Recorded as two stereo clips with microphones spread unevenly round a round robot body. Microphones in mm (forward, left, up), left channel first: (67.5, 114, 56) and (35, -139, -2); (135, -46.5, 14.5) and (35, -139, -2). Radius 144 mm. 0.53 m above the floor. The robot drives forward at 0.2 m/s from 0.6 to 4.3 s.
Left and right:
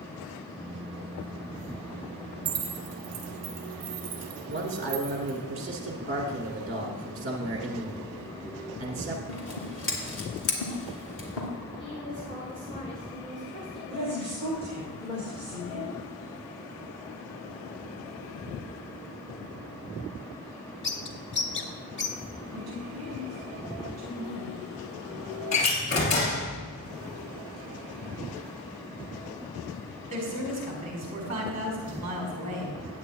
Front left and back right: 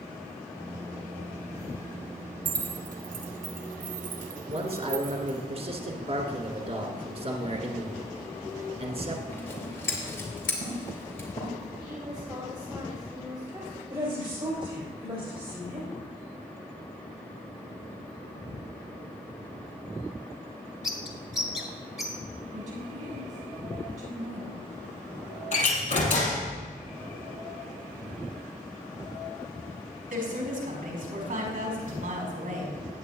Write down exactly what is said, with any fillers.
Once I remember the persistent barking of a dog from somewhere in the room, and several. But as you saw him, you must have seen him. Their service companies were five thousand miles away.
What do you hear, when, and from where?
2.5 s keys jangling: 135° right, 1.9 m; by 5.4 s 140° right, 2 m
4.5 s a man speaking: 140° right, 1.4 m
9.3 s scissors: 80° left, 2.5 m
11.8 s a woman speaking: 155° left, 1.8 m
13.9 s a woman speaking: 160° left, 3 m
20.8 s a bird: 105° left, 1.1 m
22.5 s a woman speaking: 170° right, 5.5 m
25.5 s a door slam: 30° left, 4 m
30.1 s a woman speaking: 165° right, 4 m